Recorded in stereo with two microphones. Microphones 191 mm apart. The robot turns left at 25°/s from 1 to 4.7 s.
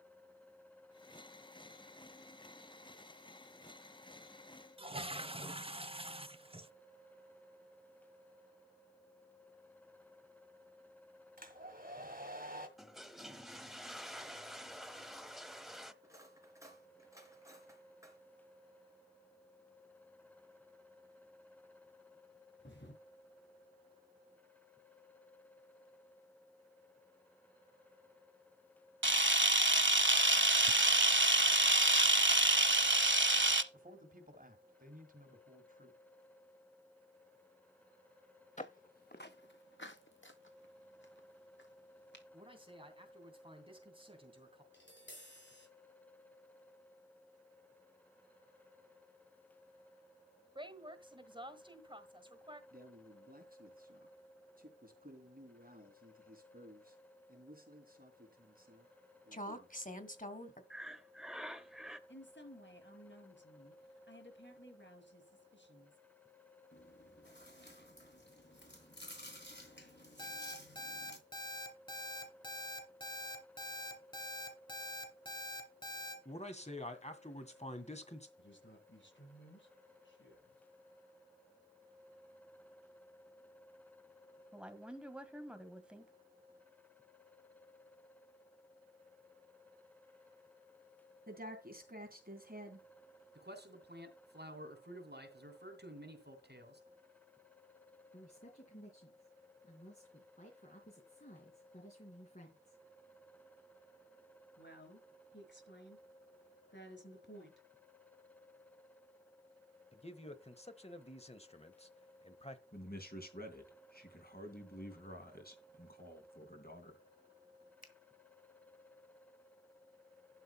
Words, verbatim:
Before the people act, they need to know the whole truth. What I say I afterwards find disconcerting to recall. Brainwork's an exhausting process required. Down in the blacksmith shop, Chip was putting new rowels into his spurs and whistling softly to himself. Chalk, sandstone, or... In some way unknown to me, I had apparently roused his suspicions. What I say I afterwards find discon... It is not Eastern news? Shit. Well, I wonder what her mother would think. The darky scratched his head. The quest of the plant, flower, or fruit of life is referred to in many folk tales. I respect your convictions. Unless we fight for opposite sides, let us remain friends. Well, he explained, that isn't the point. To give you a conception of these instruments, in practice... When the mistress read it, she could hardly believe her eyes and called for her daughter.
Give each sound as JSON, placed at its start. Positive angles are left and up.
{"t": 4.8, "sound": "a toilet flushing", "side_deg": -30, "distance_m": 0.5}
{"t": 11.4, "sound": "a hair dryer", "side_deg": -50, "distance_m": 1.8}
{"t": 12.8, "sound": "a toilet flushing", "side_deg": 0, "distance_m": 0.9}
{"t": 16.0, "sound": "cutlery clinking", "side_deg": -15, "distance_m": 3.0}
{"t": 22.6, "sound": "a thud", "side_deg": 75, "distance_m": 5.5}
{"t": 29.0, "sound": "a camera shutter", "side_deg": -75, "distance_m": 0.8}
{"t": 33.7, "sound": "a man speaking", "side_deg": -45, "distance_m": 1.9}
{"t": 38.6, "sound": "footsteps", "side_deg": 40, "distance_m": 1.4}
{"t": 42.3, "sound": "a man speaking", "side_deg": -30, "distance_m": 3.0}
{"t": 44.7, "sound": "tapping", "side_deg": 70, "distance_m": 5.0}
{"t": 50.5, "sound": "a woman speaking", "side_deg": -25, "distance_m": 1.3}
{"t": 52.7, "sound": "a man speaking", "side_deg": -50, "distance_m": 3.5}
{"t": 59.3, "sound": "a woman speaking", "side_deg": 45, "distance_m": 1.8}
{"t": 60.7, "sound": "breathing", "side_deg": -5, "distance_m": 1.1}
{"t": 62.1, "sound": "a woman speaking", "side_deg": 70, "distance_m": 5.5}
{"t": 66.7, "sound": "chewing", "side_deg": 65, "distance_m": 2.5}
{"t": 70.2, "sound": "an alarm clock", "side_deg": 25, "distance_m": 3.0}
{"t": 76.2, "sound": "a man speaking", "side_deg": 35, "distance_m": 2.0}
{"t": 78.4, "sound": "a man speaking", "side_deg": 80, "distance_m": 7.0}
{"t": 84.5, "sound": "a woman speaking", "side_deg": -5, "distance_m": 1.5}
{"t": 91.3, "sound": "a woman speaking", "side_deg": -50, "distance_m": 3.0}
{"t": 93.3, "sound": "a man speaking", "side_deg": -60, "distance_m": 3.0}
{"t": 98.1, "sound": "a woman speaking", "side_deg": 45, "distance_m": 3.0}
{"t": 104.6, "sound": "a woman speaking", "side_deg": 70, "distance_m": 4.5}
{"t": 109.9, "sound": "a man speaking", "side_deg": 30, "distance_m": 1.1}
{"t": 112.7, "sound": "a man speaking", "side_deg": 55, "distance_m": 3.5}
{"t": 117.8, "sound": "a finger snap", "side_deg": 45, "distance_m": 2.0}